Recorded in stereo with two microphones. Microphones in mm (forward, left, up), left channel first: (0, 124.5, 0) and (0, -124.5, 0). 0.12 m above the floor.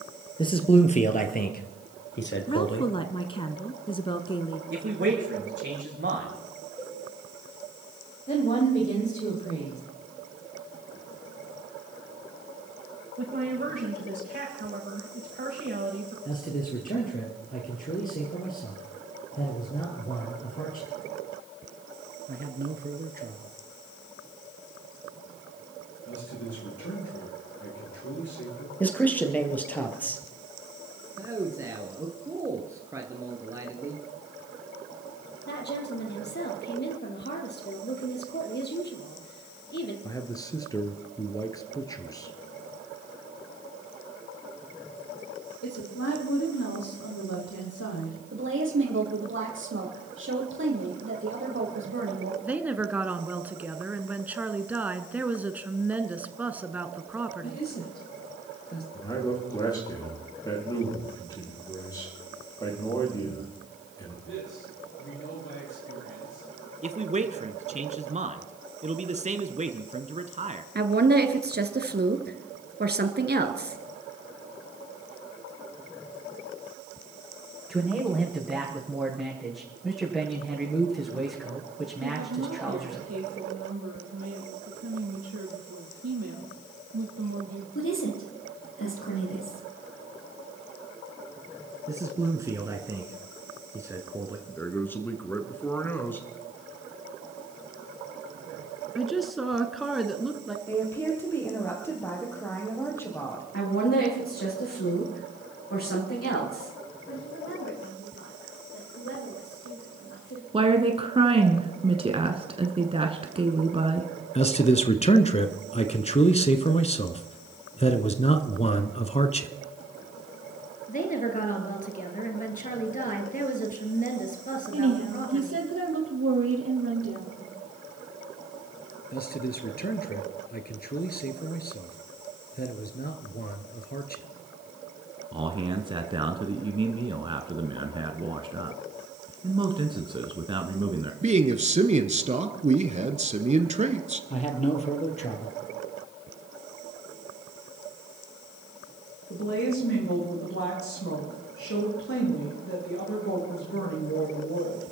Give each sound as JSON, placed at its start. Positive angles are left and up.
{"t": 0.4, "sound": "a man speaking", "side_deg": 20, "distance_m": 2.0}
{"t": 2.5, "sound": "a woman speaking", "side_deg": 20, "distance_m": 1.1}
{"t": 4.7, "sound": "a man speaking", "side_deg": -45, "distance_m": 6.5}
{"t": 6.8, "sound": "a cowbell", "side_deg": -20, "distance_m": 5.5}
{"t": 8.3, "sound": "a woman speaking", "side_deg": 30, "distance_m": 5.5}
{"t": 13.2, "sound": "a woman speaking", "side_deg": -40, "distance_m": 7.0}
{"t": 16.2, "sound": "a man speaking", "side_deg": 35, "distance_m": 3.0}
{"t": 22.3, "sound": "a man speaking", "side_deg": -35, "distance_m": 1.6}
{"t": 26.1, "sound": "a man speaking", "side_deg": 70, "distance_m": 7.5}
{"t": 28.8, "sound": "a man speaking", "side_deg": 5, "distance_m": 2.5}
{"t": 31.2, "sound": "a man speaking", "side_deg": -10, "distance_m": 2.0}
{"t": 35.5, "sound": "a woman speaking", "side_deg": 45, "distance_m": 3.5}
{"t": 40.0, "sound": "a man speaking", "side_deg": 15, "distance_m": 1.9}
{"t": 45.6, "sound": "a woman speaking", "side_deg": 75, "distance_m": 5.0}
{"t": 48.3, "sound": "a woman speaking", "side_deg": -50, "distance_m": 4.5}
{"t": 52.4, "sound": "a woman speaking", "side_deg": -5, "distance_m": 1.0}
{"t": 57.4, "sound": "a woman speaking", "side_deg": 40, "distance_m": 5.5}
{"t": 58.9, "sound": "a man speaking", "side_deg": 15, "distance_m": 7.0}
{"t": 64.2, "sound": "a man speaking", "side_deg": 55, "distance_m": 10.0}
{"t": 66.8, "sound": "a man speaking", "side_deg": -30, "distance_m": 1.2}
{"t": 70.8, "sound": "a woman speaking", "side_deg": -40, "distance_m": 1.8}
{"t": 77.7, "sound": "a man speaking", "side_deg": 0, "distance_m": 6.0}
{"t": 82.0, "sound": "a woman speaking", "side_deg": -75, "distance_m": 3.5}
{"t": 87.8, "sound": "a woman speaking", "side_deg": 55, "distance_m": 4.5}
{"t": 91.9, "sound": "a man speaking", "side_deg": -10, "distance_m": 1.5}
{"t": 94.5, "sound": "a man speaking", "side_deg": 10, "distance_m": 1.7}
{"t": 99.0, "sound": "a woman speaking", "side_deg": 0, "distance_m": 1.2}
{"t": 100.7, "sound": "a woman speaking", "side_deg": 10, "distance_m": 4.0}
{"t": 103.5, "sound": "a woman speaking", "side_deg": 55, "distance_m": 6.5}
{"t": 107.1, "sound": "a woman speaking", "side_deg": 60, "distance_m": 8.0}
{"t": 110.5, "sound": "a woman speaking", "side_deg": -20, "distance_m": 1.4}
{"t": 114.3, "sound": "a man speaking", "side_deg": 25, "distance_m": 1.1}
{"t": 120.9, "sound": "a woman speaking", "side_deg": 30, "distance_m": 2.5}
{"t": 124.7, "sound": "a woman speaking", "side_deg": -60, "distance_m": 4.0}
{"t": 129.1, "sound": "a man speaking", "side_deg": 40, "distance_m": 1.6}
{"t": 135.3, "sound": "a man speaking", "side_deg": -20, "distance_m": 1.1}
{"t": 141.2, "sound": "a man speaking", "side_deg": -25, "distance_m": 1.3}
{"t": 144.3, "sound": "a man speaking", "side_deg": 25, "distance_m": 3.0}
{"t": 149.3, "sound": "a woman speaking", "side_deg": 60, "distance_m": 8.0}